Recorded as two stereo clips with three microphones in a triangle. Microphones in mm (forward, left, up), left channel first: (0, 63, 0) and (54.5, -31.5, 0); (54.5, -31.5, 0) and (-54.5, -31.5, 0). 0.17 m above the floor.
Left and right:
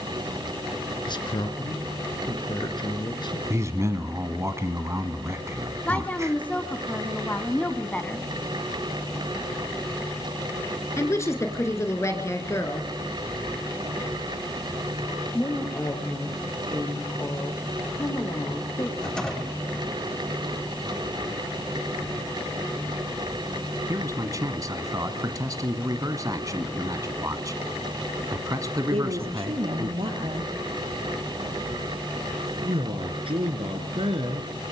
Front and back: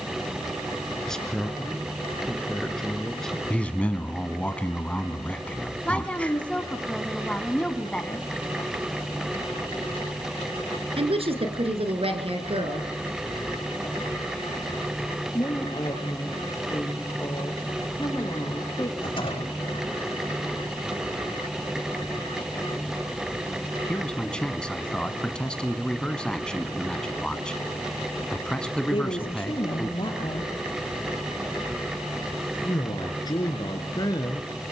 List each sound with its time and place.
1.1 s a man speaking: 85° left, 2 m
3.5 s a man speaking: 65° right, 1.6 m
5.8 s a woman speaking: 65° left, 1.4 m
11.0 s a woman speaking: straight behind, 3 m
15.3 s a woman speaking: 55° left, 6 m
19.0 s a rattle: 35° left, 8.5 m
23.9 s a man speaking: 75° right, 1.4 m
28.9 s a woman speaking: 35° right, 5.5 m
32.6 s a man speaking: 45° right, 2 m